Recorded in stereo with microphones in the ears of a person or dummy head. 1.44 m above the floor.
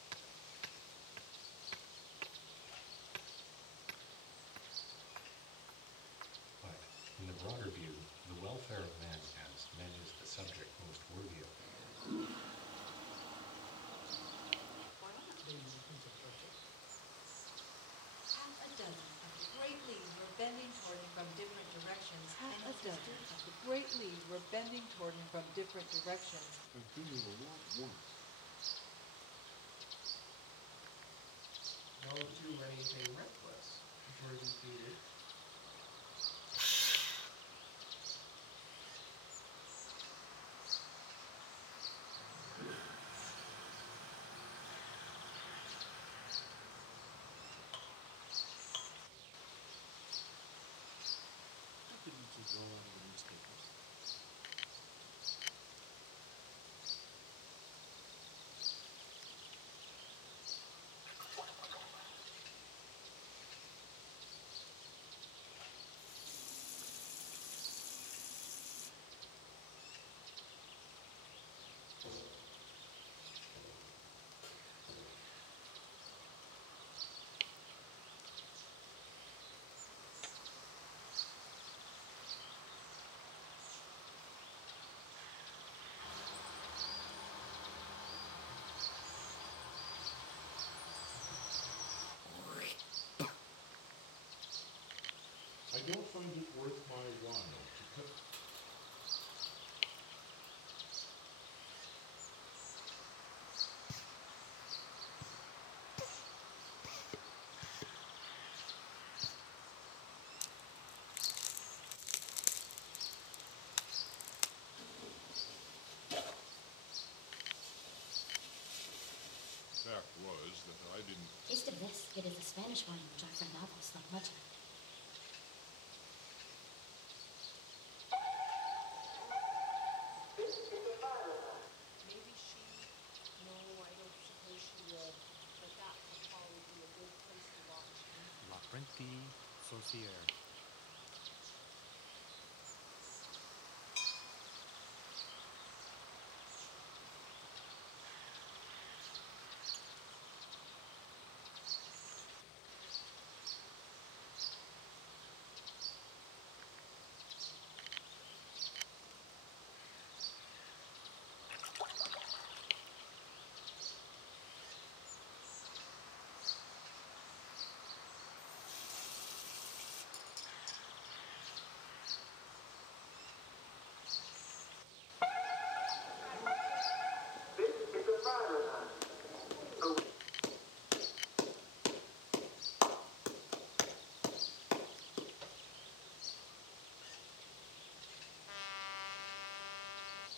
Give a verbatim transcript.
But in the broader view, the welfare of man as man is the subject most worthy of it. Why not being the principal subject? Half a dozen of the great leaves were bending toward him from different directions. Half a dozen of the great leaves were bending toward him from different directions. And he knew a lot at once. Don't do anything reckless, George repeated. Go out of the newspapers. I don't find it worth my while to cut. The fact was that I didn't. Taste of this. It is a Spanish wine which our friend Alphonse thought much of. L'apprenti sorcière.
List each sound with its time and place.
0.1 s hammering: 25° right (ahead or behind), 1.2 m
6.6 s a man speaking: 5° right (ahead or behind), 4 m
11.6 s a toilet flushing: 20° right (ahead or behind), 1.0 m
15.0 s a woman speaking: 70° left (ahead or behind), 4.5 m
18.3 s a woman speaking: 85° left, 7 m
22.4 s a woman speaking: 20° left (ahead or behind), 4 m
26.7 s a man speaking: 5° left (ahead or behind), 3 m
32.0 s a woman speaking: 65° left (ahead or behind), 6 m
36.5 s a drill: 10° left (ahead or behind), 2.5 m
42.2 s a toilet flushing: 45° right (ahead or behind), 1.8 m
47.7 s a clink: 40° left (ahead or behind), 2.5 m
51.9 s a man speaking: 85° right, 1.4 m
61.0 s a splash: 15° left (ahead or behind), 4 m
66.0 s a running tap: 65° left (ahead or behind), 1.9 m
72.0 s tapping: 90° left, 7.5 m
74.4 s a snare drum: 75° left (ahead or behind), 5.5 m
80.2 s tearing paper: centre (ahead or behind), 0.6 m
86.0 s a bird: 75° left (ahead or behind), 4.5 m
92.2 s throat clearing: 20° left (ahead or behind), 0.9 m
95.7 s a man speaking: 65° left (ahead or behind), 5.5 m
98.3 s crushing: 5° right (ahead or behind), 3.5 m
103.9 s a pop: 50° left (ahead or behind), 1.0 m
110.4 s a crack: 55° left (ahead or behind), 0.6 m
114.8 s tearing paper: 50° left (ahead or behind), 6.5 m
119.7 s a man speaking: 60° left (ahead or behind), 1.3 m
121.5 s a woman speaking: 70° left (ahead or behind), 6.5 m
128.1 s a fire alarm: 30° left (ahead or behind), 5.5 m
132.0 s a woman speaking: 45° left (ahead or behind), 4 m
138.4 s a man speaking: 40° left (ahead or behind), 0.5 m
144.0 s a bell: 30° left (ahead or behind), 1.4 m
149.7 s dishes clattering: 30° right (ahead or behind), 0.7 m
161.5 s a splash: 35° left (ahead or behind), 0.6 m
168.4 s a running tap: 65° left (ahead or behind), 3.5 m
170.1 s dishes clattering: 65° left (ahead or behind), 10 m
175.2 s a fire alarm: centre (ahead or behind), 0.6 m
179.0 s a clap: 80° left, 2.5 m
185.4 s a microwave: centre (ahead or behind), 4 m
188.5 s a trumpet: 70° left (ahead or behind), 0.8 m